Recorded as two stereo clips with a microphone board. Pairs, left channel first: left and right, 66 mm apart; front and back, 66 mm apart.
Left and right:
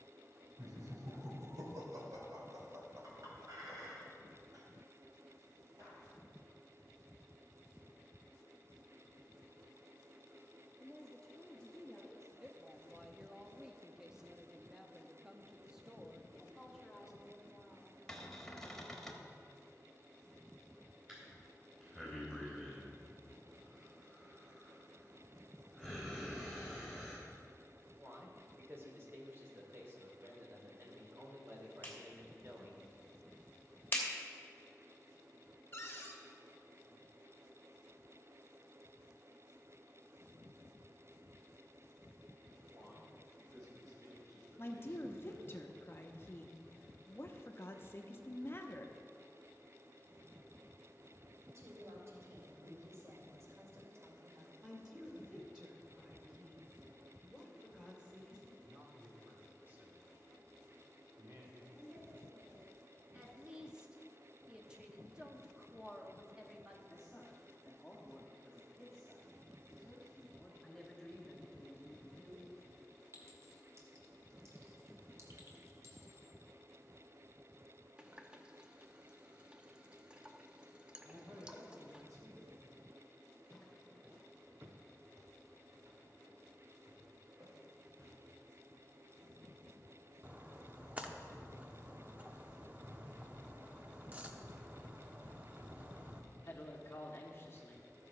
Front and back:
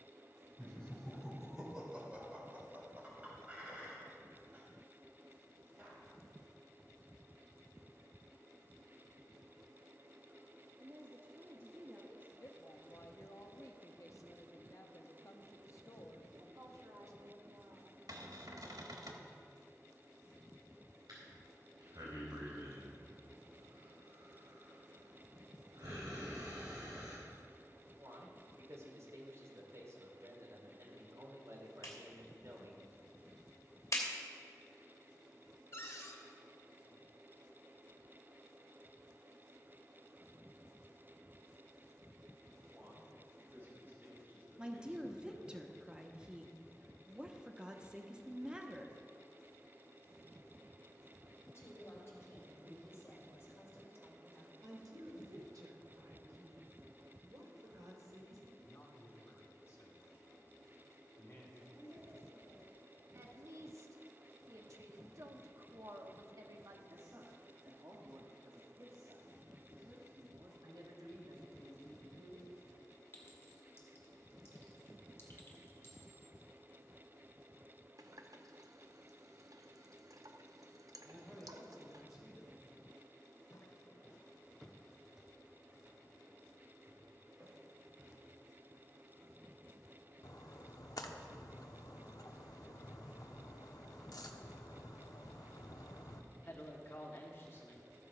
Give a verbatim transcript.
Heavy breathing. Why? Because he distinguishes the face of a friend and of an enemy only by the criterion of knowing. Why? Because he distinguishes the My dear Victor, cried he, what for God's sake is the matter? Too long to keep, Yuki said, and was constantly talking about it. My dear Victor, cried he, what for God's sake is the matter? Not Rupert, said the man. At least, he entreated, don't quarrel with everybody. My son, and all the more because of his son, deserves to be warned. I never dreamed anything would be you. I have hurried up so we can speak with you. Peddler called anxiously.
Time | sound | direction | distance
0.6 | laughter | 70° right | 2.5 m
3.0 | a clink | 110° right | 2.5 m
5.8 | a gunshot | 115° right | 4.5 m
10.8 | a woman speaking | 165° left | 1.1 m
12.4 | a woman speaking | 10° right | 1.0 m
16.3 | a woman speaking | 175° right | 1.8 m
18.1 | a cupboard door | 175° left | 1.1 m
21.1 | breathing | 170° right | 4 m
28.0 | a man speaking | 135° right | 2 m
31.8 | a clap | 35° left | 1.8 m
35.7 | a cupboard door | 35° left | 1.9 m
42.7 | a man speaking | 120° right | 3.5 m
44.6 | a woman speaking | 110° left | 0.9 m
51.5 | a woman speaking | 50° right | 2.5 m
54.6 | a woman speaking | 170° right | 3 m
58.6 | a man speaking | 40° right | 2.5 m
61.7 | a woman speaking | 160° right | 4 m
63.1 | a woman speaking | 165° right | 1.1 m
66.9 | a man speaking | 175° left | 1.3 m
70.6 | a woman speaking | 175° left | 2.5 m
73.1 | a clink | 50° right | 1.6 m
78.0 | a running tap | 160° right | 0.6 m
81.0 | a man speaking | 90° right | 3.5 m
83.5 | footsteps | 10° left | 1.1 m
90.2 | a splash | 20° right | 0.8 m
96.3 | a man speaking | 50° left | 1.2 m